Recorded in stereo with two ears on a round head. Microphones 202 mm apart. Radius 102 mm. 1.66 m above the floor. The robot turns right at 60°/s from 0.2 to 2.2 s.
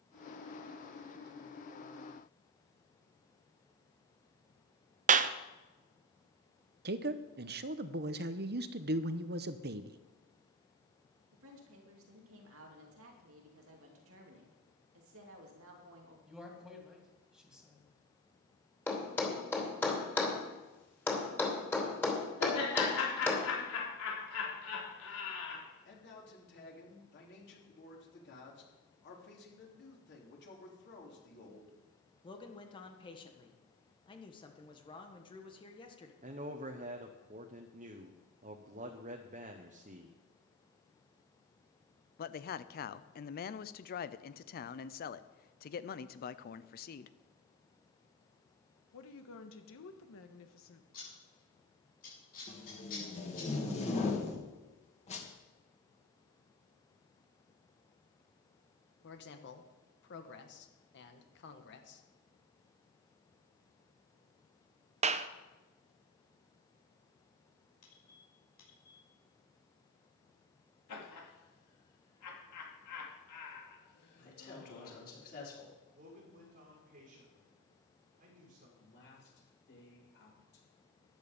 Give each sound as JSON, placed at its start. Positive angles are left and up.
{"t": 5.1, "sound": "a clap", "side_deg": -35, "distance_m": 0.5}
{"t": 6.8, "sound": "a man speaking", "side_deg": -45, "distance_m": 0.7}
{"t": 11.3, "sound": "a woman speaking", "side_deg": -60, "distance_m": 2.5}
{"t": 16.3, "sound": "a man speaking", "side_deg": 0, "distance_m": 2.5}
{"t": 18.9, "sound": "a thud", "side_deg": 10, "distance_m": 3.0}
{"t": 22.4, "sound": "laughter", "side_deg": 70, "distance_m": 4.0}
{"t": 25.9, "sound": "a man speaking", "side_deg": 50, "distance_m": 3.5}
{"t": 32.2, "sound": "a man speaking", "side_deg": 20, "distance_m": 1.5}
{"t": 36.2, "sound": "a man speaking", "side_deg": -35, "distance_m": 0.9}
{"t": 42.2, "sound": "a man speaking", "side_deg": 40, "distance_m": 0.6}
{"t": 48.9, "sound": "a woman speaking", "side_deg": 65, "distance_m": 1.4}
{"t": 50.9, "sound": "scissors", "side_deg": 40, "distance_m": 8.0}
{"t": 52.5, "sound": "tape being pulled", "side_deg": 30, "distance_m": 2.0}
{"t": 59.0, "sound": "a man speaking", "side_deg": 50, "distance_m": 1.5}
{"t": 65.0, "sound": "a clap", "side_deg": -30, "distance_m": 0.6}
{"t": 67.8, "sound": "a squeak", "side_deg": 85, "distance_m": 5.5}
{"t": 70.9, "sound": "laughter", "side_deg": 85, "distance_m": 3.5}
{"t": 74.2, "sound": "a man speaking", "side_deg": 45, "distance_m": 5.0}
{"t": 75.9, "sound": "a man speaking", "side_deg": -40, "distance_m": 5.0}
{"t": 78.8, "sound": "a man speaking", "side_deg": 55, "distance_m": 6.0}